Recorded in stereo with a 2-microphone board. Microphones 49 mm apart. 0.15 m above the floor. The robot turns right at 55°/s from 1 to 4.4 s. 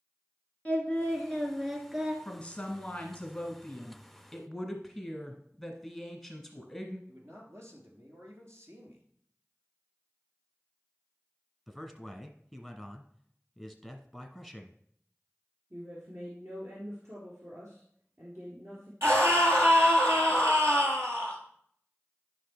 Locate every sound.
0.7 s singing: 145° left, 1.7 m; by 2.1 s 150° right, 1.7 m
2.2 s a woman speaking: 20° left (ahead or behind), 1.1 m; by 7.0 s centre (ahead or behind), 1.1 m
7.1 s a man speaking: 65° right (ahead or behind), 2 m
11.7 s a man speaking: 5° right (ahead or behind), 1.2 m
15.7 s a woman speaking: 60° right (ahead or behind), 2.5 m
19.0 s a scream: 65° right (ahead or behind), 2.5 m